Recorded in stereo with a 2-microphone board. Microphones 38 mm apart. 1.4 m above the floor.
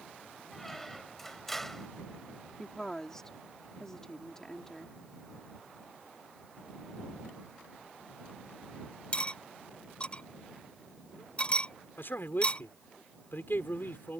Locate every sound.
0.5 s a squeak: 5° left (ahead or behind)
2.6 s a woman speaking: 15° left (ahead or behind)
9.1 s cutlery clinking: 30° left (ahead or behind)
12.0 s a man speaking: 70° left (ahead or behind)